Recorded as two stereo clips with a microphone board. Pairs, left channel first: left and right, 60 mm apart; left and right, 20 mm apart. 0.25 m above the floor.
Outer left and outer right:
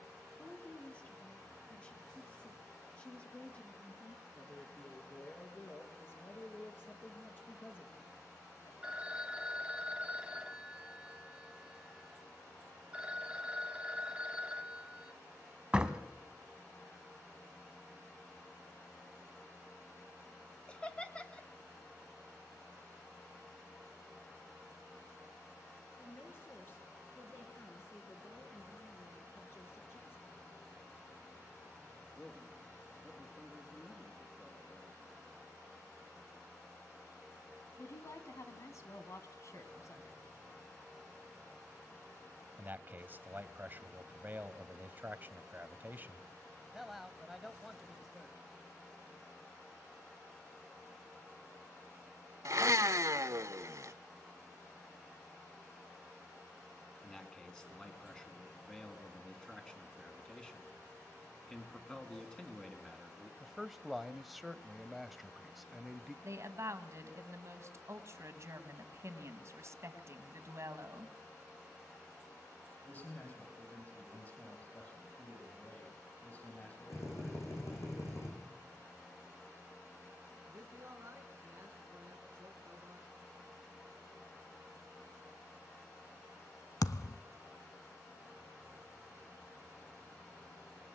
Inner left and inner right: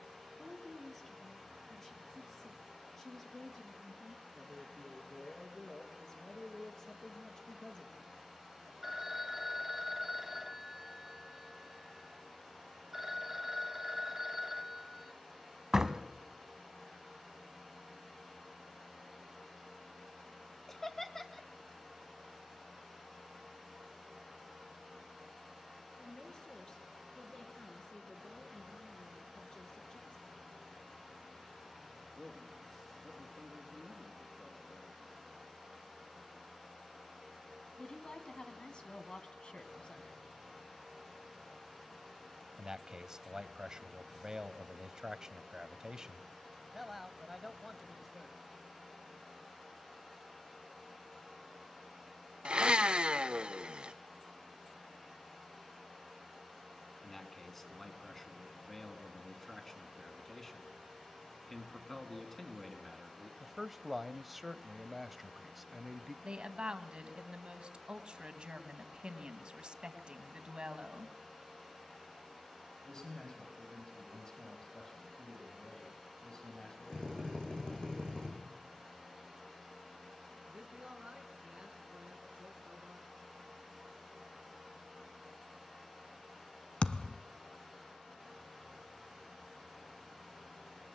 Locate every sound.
0.4 s a woman speaking: 20° left (ahead or behind), 4.5 m
4.3 s a man speaking: 35° left (ahead or behind), 4.5 m
8.8 s a phone ringing: 15° right (ahead or behind), 1.0 m
15.7 s a door slam: 15° right (ahead or behind), 1.4 m
20.7 s laughter: 20° left (ahead or behind), 1.6 m
26.0 s a woman speaking: 40° left (ahead or behind), 4.5 m
32.1 s a man speaking: 20° left (ahead or behind), 3.5 m
37.8 s a woman speaking: 55° left (ahead or behind), 2.5 m
42.6 s a man speaking: 30° right (ahead or behind), 1.1 m
46.7 s a man speaking: 5° right (ahead or behind), 1.1 m
52.5 s a blender: 55° right (ahead or behind), 0.9 m
57.0 s a man speaking: 15° left (ahead or behind), 3 m
63.4 s a man speaking: centre (ahead or behind), 0.9 m
66.2 s a woman speaking: 50° right (ahead or behind), 2 m
72.8 s a man speaking: 30° left (ahead or behind), 9.5 m
76.9 s a drill: 50° left (ahead or behind), 8 m
80.5 s a man speaking: 40° right (ahead or behind), 3.5 m
86.8 s a thud: 70° left (ahead or behind), 0.8 m